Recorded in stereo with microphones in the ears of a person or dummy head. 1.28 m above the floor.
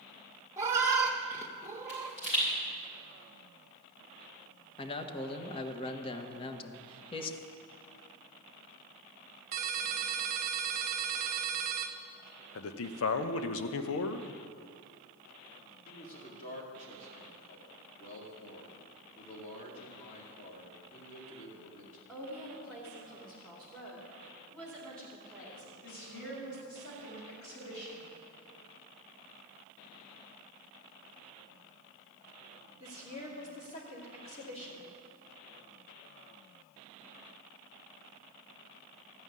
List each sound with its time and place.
0.6 s a cat meowing: 20° right (ahead or behind), 1.1 m
1.9 s a pop: 30° left (ahead or behind), 5 m
4.8 s a man speaking: 30° left (ahead or behind), 1.2 m
9.5 s a ringtone: 40° right (ahead or behind), 0.5 m
12.6 s a man speaking: 85° left, 0.9 m
15.8 s a man speaking: 35° left (ahead or behind), 2.5 m
22.1 s a woman speaking: 5° left (ahead or behind), 3.5 m
25.8 s a woman speaking: 65° left (ahead or behind), 6 m
32.8 s a woman speaking: 35° left (ahead or behind), 3 m